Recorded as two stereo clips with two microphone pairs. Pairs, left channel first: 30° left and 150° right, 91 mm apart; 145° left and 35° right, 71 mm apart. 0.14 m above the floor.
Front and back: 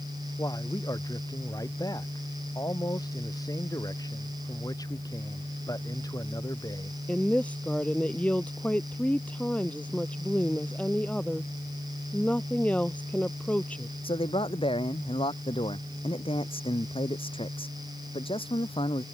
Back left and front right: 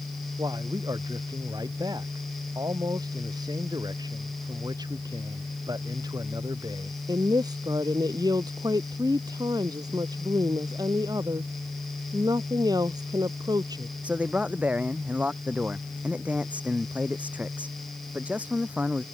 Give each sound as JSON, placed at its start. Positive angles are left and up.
{"t": 0.4, "sound": "a man speaking", "azimuth_deg": -15}
{"t": 7.1, "sound": "a woman speaking", "azimuth_deg": -45}
{"t": 14.0, "sound": "a man speaking", "azimuth_deg": 35}